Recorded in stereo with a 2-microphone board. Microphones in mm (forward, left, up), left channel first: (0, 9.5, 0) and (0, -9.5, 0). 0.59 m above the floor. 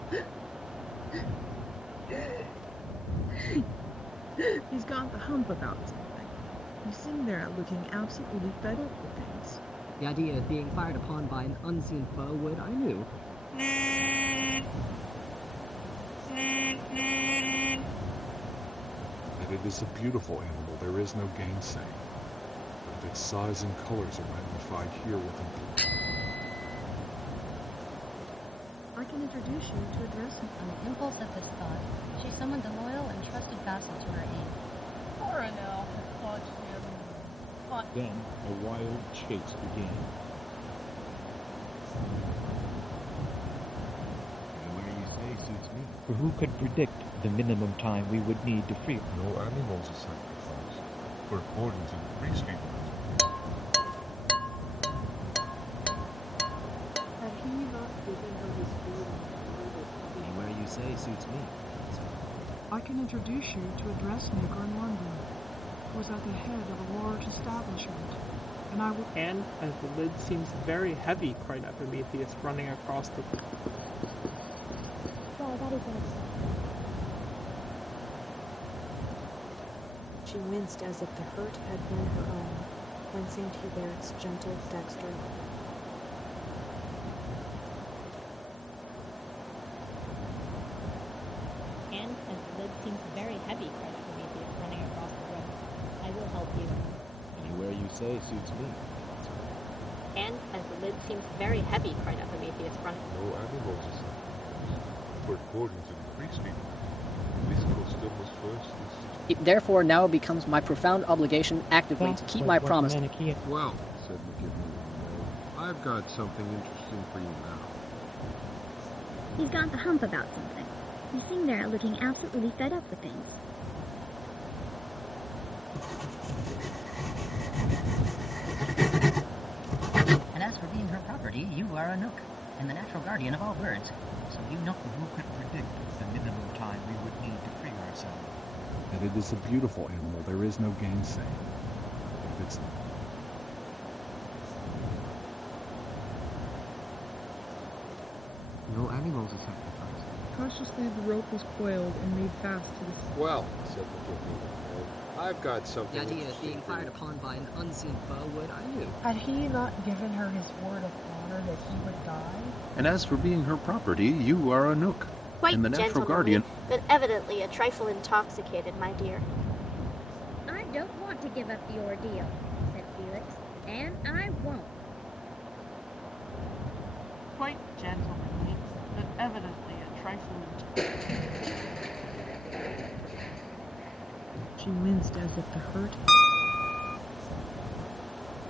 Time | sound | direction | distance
0.1 | a gasp | 75° left (ahead or behind) | ?
4.7 | a woman speaking | 35° left (ahead or behind) | ?
10.0 | a man speaking | 80° left | ?
13.5 | a car horn | 75° left (ahead or behind) | ?
19.4 | a man speaking | 45° left (ahead or behind) | ?
25.8 | a bicycle bell | 80° left | ?
29.0 | a woman speaking | 55° left (ahead or behind) | ?
30.6 | a woman speaking | 70° left (ahead or behind) | ?
35.2 | a woman speaking | 40° left (ahead or behind) | ?
37.9 | a man speaking | 45° left (ahead or behind) | ?
44.5 | a man speaking | 65° left (ahead or behind) | ?
46.1 | a man speaking | 75° left (ahead or behind) | ?
49.1 | a man speaking | 30° left (ahead or behind) | ?
53.2 | dishes clattering | 55° left (ahead or behind) | ?
57.2 | a woman speaking | 45° left (ahead or behind) | ?
60.2 | a man speaking | 35° left (ahead or behind) | ?
62.7 | a woman speaking | 65° left (ahead or behind) | ?
69.2 | a woman speaking | 50° left (ahead or behind) | ?
73.3 | writing | 85° left | ?
75.4 | a woman speaking | 85° left | ?
80.3 | a woman speaking | 35° left (ahead or behind) | ?
91.9 | a woman speaking | 50° left (ahead or behind) | ?
97.4 | a man speaking | 50° left (ahead or behind) | ?
100.2 | a woman speaking | 60° left (ahead or behind) | ?
103.1 | a man speaking | 55° left (ahead or behind) | ?
109.3 | a man speaking | 35° left (ahead or behind) | ?
112.0 | a man speaking | 80° left | ?
113.5 | a man speaking | 60° left (ahead or behind) | ?
119.4 | a woman speaking | 85° left | ?
125.8 | writing | 20° left (ahead or behind) | ?
130.3 | a man speaking | 65° left (ahead or behind) | ?
134.8 | a man speaking | 45° left (ahead or behind) | ?
138.9 | a man speaking | 30° right (ahead or behind) | ?
148.7 | a man speaking | 80° left | ?
150.3 | a woman speaking | 60° left (ahead or behind) | ?
153.2 | a man speaking | centre (ahead or behind) | ?
155.9 | a man speaking | 25° left (ahead or behind) | ?
159.0 | a woman speaking | 60° left (ahead or behind) | ?
162.8 | a man speaking | 20° left (ahead or behind) | ?
165.4 | a woman speaking | 5° left (ahead or behind) | ?
170.5 | a woman speaking | 45° left (ahead or behind) | ?
177.4 | a woman speaking | 60° left (ahead or behind) | ?
180.8 | crushing | 30° left (ahead or behind) | ?
184.6 | a woman speaking | 65° left (ahead or behind) | ?
186.1 | a piano | 35° left (ahead or behind) | ?